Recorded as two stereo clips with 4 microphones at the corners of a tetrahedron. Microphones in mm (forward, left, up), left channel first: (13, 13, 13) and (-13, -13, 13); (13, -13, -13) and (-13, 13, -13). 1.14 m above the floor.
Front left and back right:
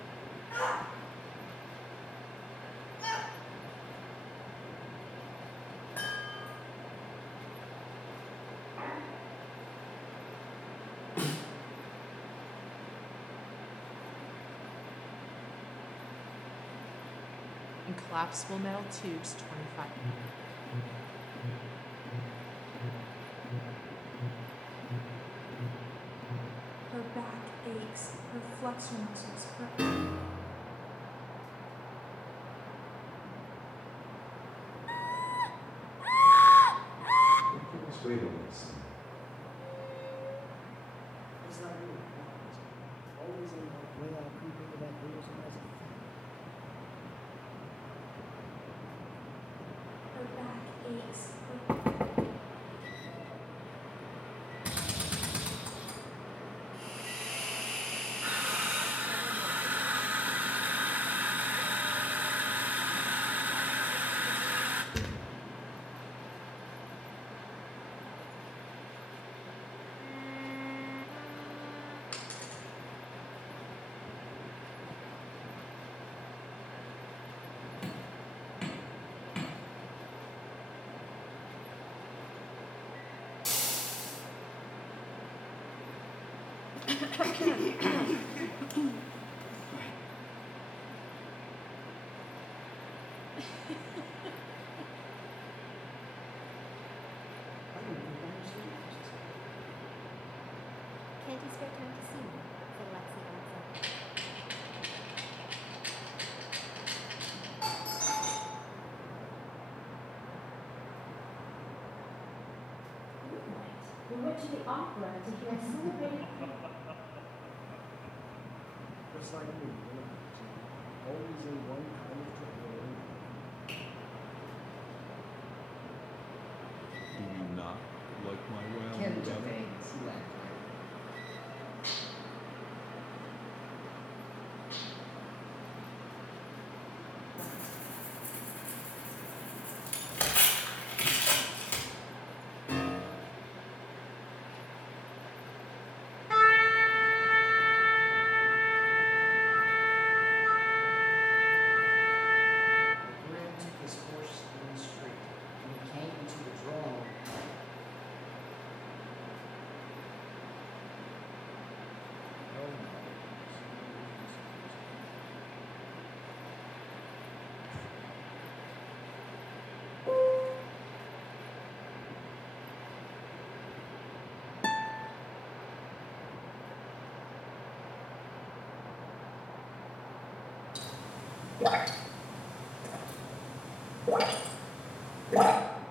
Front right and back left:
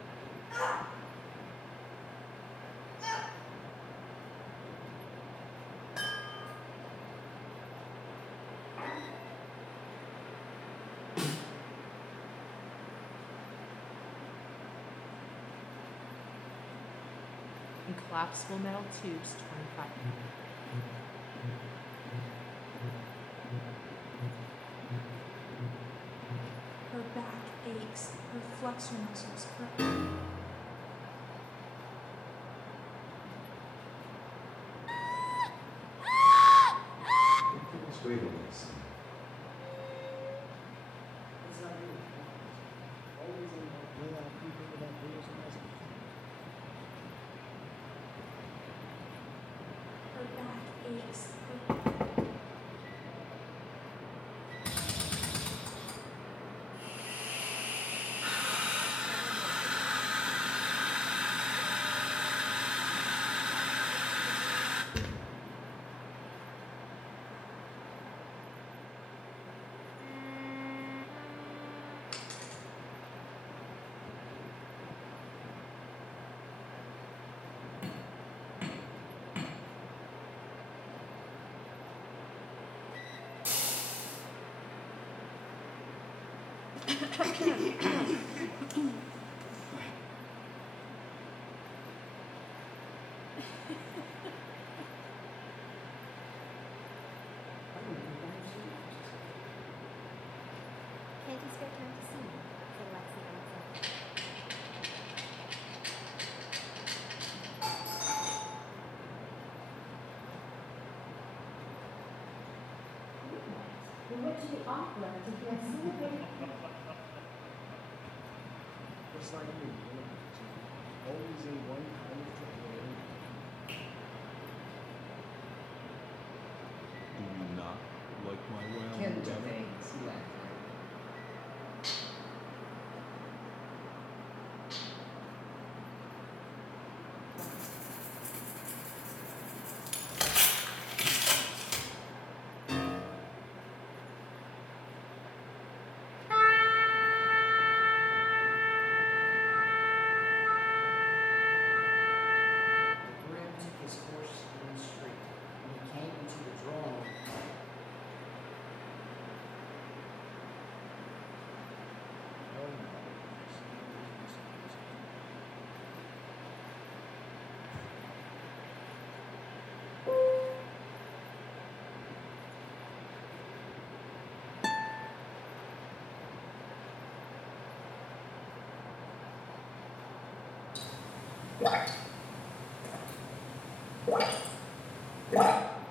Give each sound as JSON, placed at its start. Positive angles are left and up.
{"t": 0.5, "sound": "a shout", "azimuth_deg": 25, "distance_m": 6.0}
{"t": 6.0, "sound": "a chime", "azimuth_deg": 65, "distance_m": 5.5}
{"t": 8.8, "sound": "a clunk", "azimuth_deg": -120, "distance_m": 0.8}
{"t": 11.2, "sound": "a snare drum", "azimuth_deg": 60, "distance_m": 3.0}
{"t": 17.9, "sound": "a woman speaking", "azimuth_deg": -65, "distance_m": 0.6}
{"t": 20.0, "sound": "an alarm", "azimuth_deg": 0, "distance_m": 0.9}
{"t": 26.9, "sound": "a woman speaking", "azimuth_deg": -115, "distance_m": 1.5}
{"t": 29.8, "sound": "a piano", "azimuth_deg": -85, "distance_m": 4.0}
{"t": 34.9, "sound": "a scream", "azimuth_deg": 35, "distance_m": 0.6}
{"t": 37.5, "sound": "a man speaking", "azimuth_deg": 15, "distance_m": 3.5}
{"t": 39.6, "sound": "a squeak", "azimuth_deg": 40, "distance_m": 1.0}
{"t": 41.4, "sound": "a man speaking", "azimuth_deg": -50, "distance_m": 3.5}
{"t": 43.9, "sound": "a man speaking", "azimuth_deg": 75, "distance_m": 1.4}
{"t": 50.1, "sound": "a woman speaking", "azimuth_deg": 20, "distance_m": 4.0}
{"t": 51.7, "sound": "knocking", "azimuth_deg": -175, "distance_m": 0.8}
{"t": 54.6, "sound": "a drill", "azimuth_deg": -90, "distance_m": 3.0}
{"t": 56.7, "sound": "a hiss", "azimuth_deg": 120, "distance_m": 5.0}
{"t": 58.2, "sound": "crushing", "azimuth_deg": -165, "distance_m": 0.8}
{"t": 64.9, "sound": "a thud", "azimuth_deg": 145, "distance_m": 0.9}
{"t": 70.0, "sound": "a violin", "azimuth_deg": 165, "distance_m": 0.7}
{"t": 72.1, "sound": "a dropped coin", "azimuth_deg": 10, "distance_m": 2.0}
{"t": 77.8, "sound": "hammering", "azimuth_deg": 120, "distance_m": 3.5}
{"t": 83.5, "sound": "frying", "azimuth_deg": 125, "distance_m": 2.5}
{"t": 86.8, "sound": "throat clearing", "azimuth_deg": 75, "distance_m": 0.8}
{"t": 93.3, "sound": "a giggle", "azimuth_deg": -65, "distance_m": 1.1}
{"t": 97.7, "sound": "a man speaking", "azimuth_deg": -75, "distance_m": 2.5}
{"t": 101.2, "sound": "a woman speaking", "azimuth_deg": 175, "distance_m": 1.0}
{"t": 103.7, "sound": "a rattle", "azimuth_deg": 180, "distance_m": 1.6}
{"t": 107.6, "sound": "a doorbell", "azimuth_deg": 95, "distance_m": 4.0}
{"t": 113.2, "sound": "a woman speaking", "azimuth_deg": 155, "distance_m": 4.5}
{"t": 115.5, "sound": "laughter", "azimuth_deg": 175, "distance_m": 1.5}
{"t": 119.1, "sound": "a man speaking", "azimuth_deg": 75, "distance_m": 1.5}
{"t": 123.7, "sound": "a finger snap", "azimuth_deg": 115, "distance_m": 7.0}
{"t": 127.2, "sound": "a man speaking", "azimuth_deg": 85, "distance_m": 0.6}
{"t": 128.9, "sound": "a man speaking", "azimuth_deg": 85, "distance_m": 2.5}
{"t": 131.8, "sound": "dishes clattering", "azimuth_deg": 45, "distance_m": 5.5}
{"t": 137.4, "sound": "tearing paper", "azimuth_deg": 60, "distance_m": 2.5}
{"t": 142.7, "sound": "a piano", "azimuth_deg": 30, "distance_m": 5.0}
{"t": 146.3, "sound": "a trumpet", "azimuth_deg": 155, "distance_m": 0.6}
{"t": 153.1, "sound": "a man speaking", "azimuth_deg": -75, "distance_m": 3.0}
{"t": 157.2, "sound": "a gunshot", "azimuth_deg": -75, "distance_m": 4.5}
{"t": 162.5, "sound": "a man speaking", "azimuth_deg": 70, "distance_m": 1.2}
{"t": 167.6, "sound": "breathing", "azimuth_deg": 100, "distance_m": 0.6}
{"t": 170.1, "sound": "a piano", "azimuth_deg": -60, "distance_m": 1.0}
{"t": 174.6, "sound": "a guitar", "azimuth_deg": 55, "distance_m": 0.7}
{"t": 180.8, "sound": "a pop", "azimuth_deg": -80, "distance_m": 4.0}